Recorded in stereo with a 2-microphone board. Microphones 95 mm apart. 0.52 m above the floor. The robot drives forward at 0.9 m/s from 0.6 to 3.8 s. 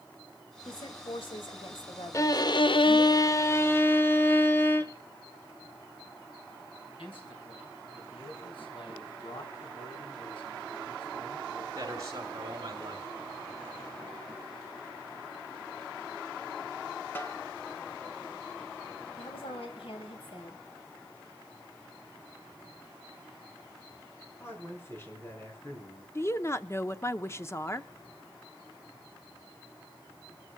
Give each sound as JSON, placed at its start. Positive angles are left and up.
{"t": 0.7, "sound": "a woman speaking", "side_deg": 65, "distance_m": 2.0}
{"t": 2.1, "sound": "a violin", "side_deg": 35, "distance_m": 0.7}
{"t": 7.0, "sound": "a man speaking", "side_deg": 70, "distance_m": 5.5}
{"t": 11.8, "sound": "a man speaking", "side_deg": -35, "distance_m": 5.5}
{"t": 17.1, "sound": "a snare drum", "side_deg": 20, "distance_m": 1.7}
{"t": 19.2, "sound": "a woman speaking", "side_deg": 70, "distance_m": 3.0}
{"t": 24.4, "sound": "a man speaking", "side_deg": 25, "distance_m": 5.0}
{"t": 26.1, "sound": "a woman speaking", "side_deg": 30, "distance_m": 0.7}